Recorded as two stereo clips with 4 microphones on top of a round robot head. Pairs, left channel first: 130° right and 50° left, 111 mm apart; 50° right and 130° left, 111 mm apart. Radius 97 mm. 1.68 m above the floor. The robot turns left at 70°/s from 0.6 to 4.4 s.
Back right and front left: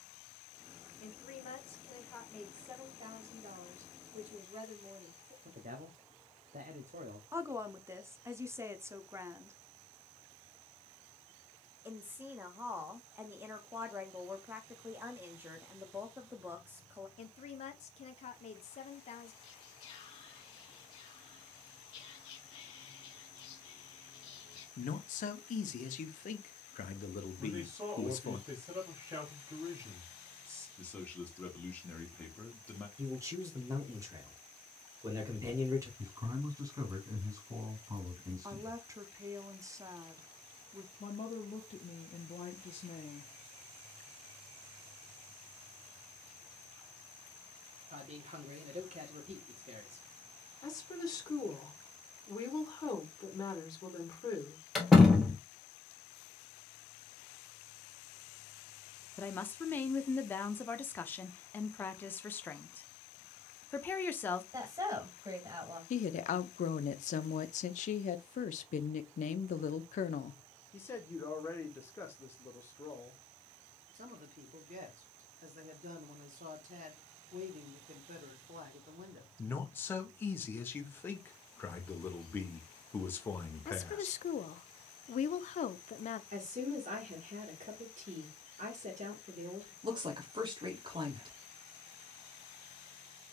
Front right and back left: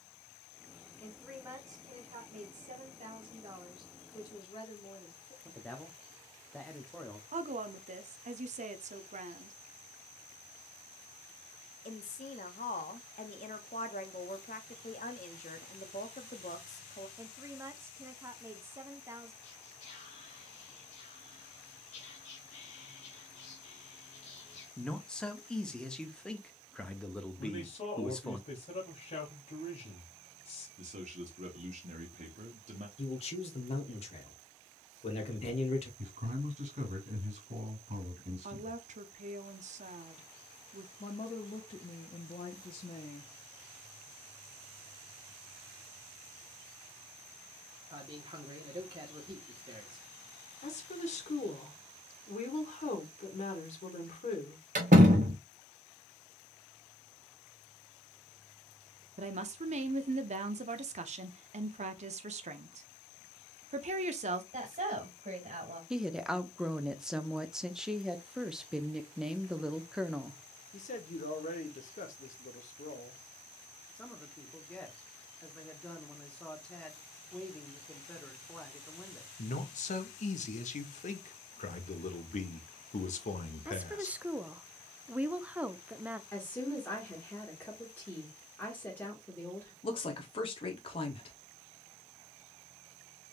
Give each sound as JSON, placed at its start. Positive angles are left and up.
{"t": 1.0, "sound": "a woman speaking", "azimuth_deg": -120, "distance_m": 1.2}
{"t": 5.5, "sound": "a man speaking", "azimuth_deg": 35, "distance_m": 0.6}
{"t": 7.3, "sound": "a woman speaking", "azimuth_deg": 115, "distance_m": 0.6}
{"t": 11.8, "sound": "a woman speaking", "azimuth_deg": -25, "distance_m": 0.6}
{"t": 17.2, "sound": "a woman speaking", "azimuth_deg": -160, "distance_m": 0.9}
{"t": 19.4, "sound": "whispering", "azimuth_deg": -80, "distance_m": 0.8}
{"t": 24.8, "sound": "a man speaking", "azimuth_deg": -130, "distance_m": 0.8}
{"t": 27.4, "sound": "a man speaking", "azimuth_deg": -15, "distance_m": 1.4}
{"t": 30.8, "sound": "a man speaking", "azimuth_deg": 150, "distance_m": 1.0}
{"t": 33.0, "sound": "a man speaking", "azimuth_deg": -15, "distance_m": 1.5}
{"t": 36.0, "sound": "a man speaking", "azimuth_deg": 105, "distance_m": 2.0}
{"t": 38.4, "sound": "a woman speaking", "azimuth_deg": 110, "distance_m": 0.6}
{"t": 41.0, "sound": "a woman speaking", "azimuth_deg": -90, "distance_m": 0.5}
{"t": 47.9, "sound": "a man speaking", "azimuth_deg": 80, "distance_m": 1.2}
{"t": 50.6, "sound": "a woman speaking", "azimuth_deg": -70, "distance_m": 1.4}
{"t": 54.8, "sound": "a door slam", "azimuth_deg": 135, "distance_m": 0.9}
{"t": 59.2, "sound": "a woman speaking", "azimuth_deg": 155, "distance_m": 0.7}
{"t": 64.5, "sound": "a woman speaking", "azimuth_deg": 105, "distance_m": 2.0}
{"t": 65.9, "sound": "a woman speaking", "azimuth_deg": -145, "distance_m": 0.6}
{"t": 70.7, "sound": "a man speaking", "azimuth_deg": -60, "distance_m": 1.1}
{"t": 74.0, "sound": "a man speaking", "azimuth_deg": 30, "distance_m": 1.1}
{"t": 79.4, "sound": "a man speaking", "azimuth_deg": -60, "distance_m": 1.0}
{"t": 83.7, "sound": "a woman speaking", "azimuth_deg": -150, "distance_m": 0.5}
{"t": 86.3, "sound": "a woman speaking", "azimuth_deg": 25, "distance_m": 1.7}
{"t": 89.8, "sound": "a woman speaking", "azimuth_deg": -5, "distance_m": 0.9}